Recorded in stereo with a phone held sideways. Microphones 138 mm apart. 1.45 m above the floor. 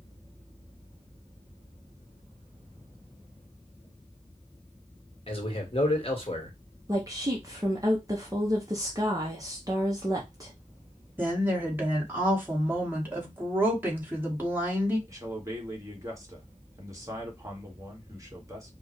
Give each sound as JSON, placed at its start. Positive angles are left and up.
{"t": 5.3, "sound": "a man speaking", "side_deg": 45, "distance_m": 1.6}
{"t": 6.9, "sound": "a woman speaking", "side_deg": -25, "distance_m": 0.8}
{"t": 11.2, "sound": "a woman speaking", "side_deg": -15, "distance_m": 1.7}
{"t": 15.1, "sound": "a man speaking", "side_deg": -25, "distance_m": 1.7}